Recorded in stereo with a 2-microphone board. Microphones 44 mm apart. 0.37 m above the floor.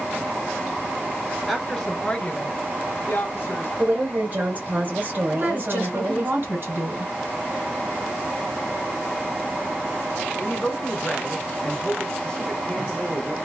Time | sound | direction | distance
1.5 | a woman speaking | 5° right (ahead or behind) | 0.9 m
3.8 | a woman speaking | 40° right (ahead or behind) | 1.7 m
5.3 | a woman speaking | 55° right (ahead or behind) | 2.5 m
10.4 | a man speaking | 20° left (ahead or behind) | 0.9 m